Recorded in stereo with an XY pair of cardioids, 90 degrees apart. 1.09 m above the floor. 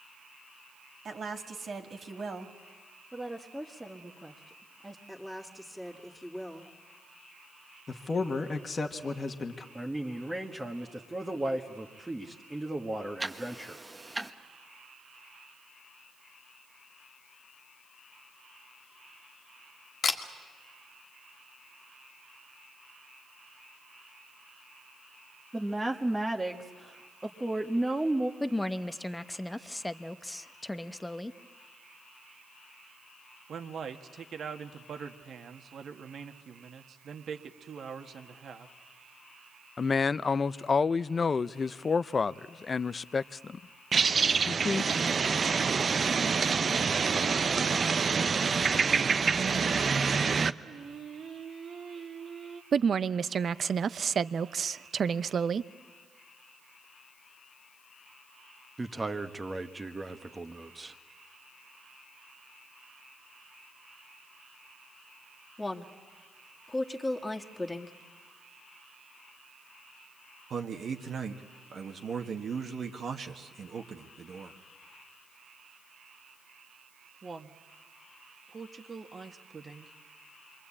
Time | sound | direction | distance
1.1 | a woman speaking | 50° right | 2.5 m
3.1 | a woman speaking | 10° right | 1.8 m
5.1 | a woman speaking | 5° left | 2.5 m
7.9 | a man speaking | 35° left | 1.5 m
9.8 | a man speaking | 10° right | 1.6 m
13.2 | ticking | 15° right | 1.4 m
20.0 | a camera shutter | 60° left | 1.9 m
25.5 | a woman speaking | 10° right | 1.5 m
28.4 | a woman speaking | 15° left | 1.0 m
33.5 | a man speaking | 60° right | 1.8 m
39.8 | a man speaking | 40° left | 0.5 m
43.9 | a bird | 40° right | 0.6 m
50.6 | singing | 55° right | 1.6 m
52.7 | a woman speaking | 50° right | 0.7 m
58.8 | a man speaking | 20° right | 1.5 m
65.6 | a woman speaking | 25° left | 2 m
70.5 | a man speaking | 55° right | 1.6 m
77.2 | a woman speaking | 35° right | 1.7 m